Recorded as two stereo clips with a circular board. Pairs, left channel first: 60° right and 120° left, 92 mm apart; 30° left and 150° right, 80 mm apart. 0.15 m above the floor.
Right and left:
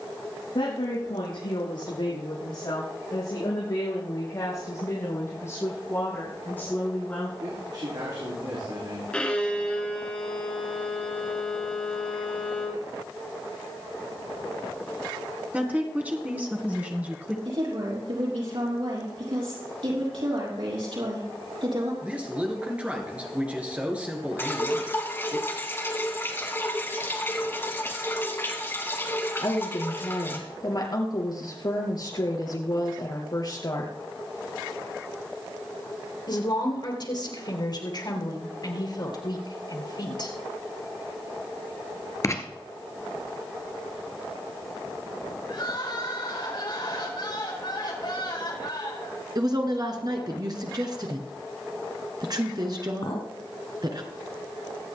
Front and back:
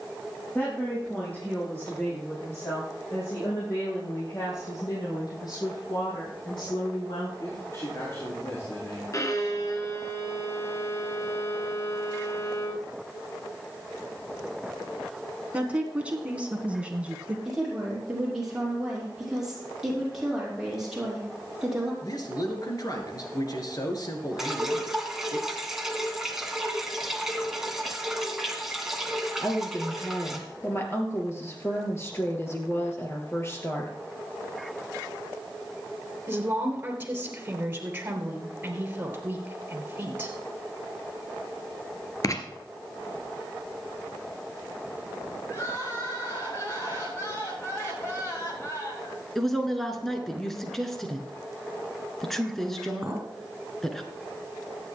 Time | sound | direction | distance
0.6 | a woman speaking | 40° right | 5.5 m
7.4 | a man speaking | 85° left | 8 m
9.1 | a violin | 15° left | 2 m
15.5 | a woman speaking | 165° left | 1.7 m
17.4 | a woman speaking | 125° left | 5.5 m
22.0 | a man speaking | 45° left | 2.5 m
24.4 | dripping | 70° right | 1.8 m
29.4 | a woman speaking | 25° right | 3 m
36.3 | a woman speaking | 85° right | 2.5 m
42.2 | writing | 10° right | 1.5 m
45.5 | crying | 25° right | 7.5 m
49.4 | a woman speaking | 115° left | 1.9 m
53.0 | a clink | 90° right | 3 m